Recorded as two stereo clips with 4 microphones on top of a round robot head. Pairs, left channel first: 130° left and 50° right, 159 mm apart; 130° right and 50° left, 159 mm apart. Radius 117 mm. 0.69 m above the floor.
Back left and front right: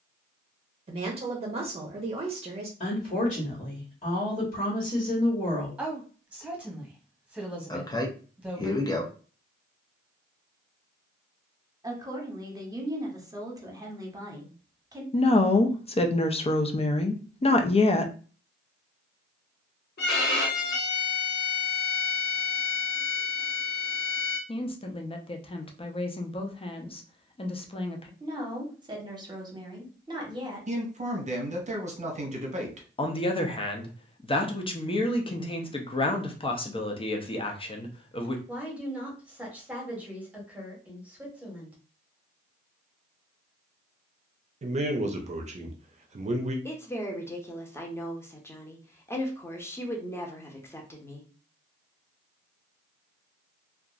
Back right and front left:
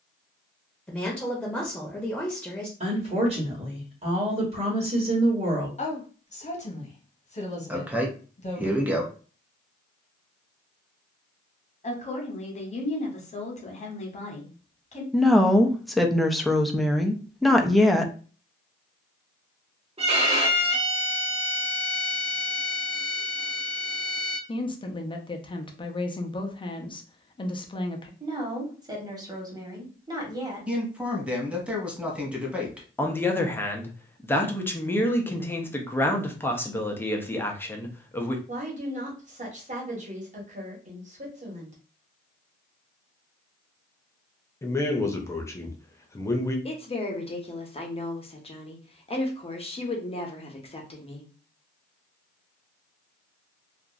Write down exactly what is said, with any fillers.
The mantle of the mussel or the oyster is. Unfortunately, all the promises in the world. Oh, certainly, said Elizabeth, Okay, though here we go. Accordingly, the union of a soul to a heavenly body can. No, said Nurse Rosemary, not yet. He instantly met the attempt by raising both hands and displaying a. No, said Nurse Rosemary, not yet. He informed them that there was nothing to debate. On the other hand, that which merely contains the ground of possibility of the action of which. Why do not such savageries occur in Switzerland? A man was approaching, and when we. It's very ridiculous, I know, said Johnny. And of course, she would never have accepted me.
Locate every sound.
0.9 s a woman speaking: 50° right, 0.8 m
2.8 s a woman speaking: 85° left, 1.4 m
5.8 s a woman speaking: 130° right, 1.4 m
7.7 s a man speaking: 115° left, 0.9 m
11.8 s a woman speaking: 110° right, 1.1 m
15.1 s a woman speaking: 140° left, 0.6 m
20.0 s a violin: 105° left, 0.6 m
24.5 s a woman speaking: 175° left, 0.7 m
28.2 s a woman speaking: 5° right, 1.4 m
30.7 s a man speaking: 30° right, 1.0 m
33.0 s a man speaking: 160° left, 0.8 m
38.5 s a woman speaking: 30° left, 1.4 m
44.6 s a man speaking: 65° right, 0.7 m
46.6 s a woman speaking: 160° right, 1.0 m